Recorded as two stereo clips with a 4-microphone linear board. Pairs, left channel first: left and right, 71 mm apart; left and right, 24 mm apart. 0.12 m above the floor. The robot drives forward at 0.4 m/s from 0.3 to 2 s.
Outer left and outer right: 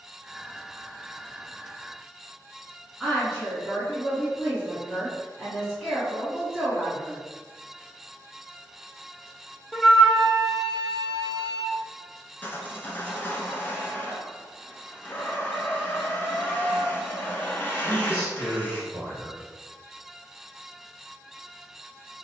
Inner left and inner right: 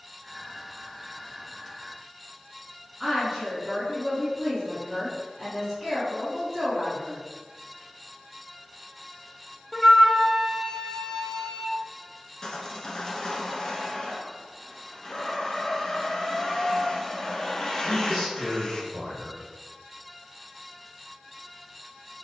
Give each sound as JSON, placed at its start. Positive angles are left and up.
{"t": 3.0, "sound": "a woman speaking", "side_deg": 0, "distance_m": 1.3}
{"t": 9.7, "sound": "a flute", "side_deg": 5, "distance_m": 0.6}
{"t": 12.4, "sound": "sawing", "side_deg": 30, "distance_m": 0.6}
{"t": 17.8, "sound": "a man speaking", "side_deg": 35, "distance_m": 1.8}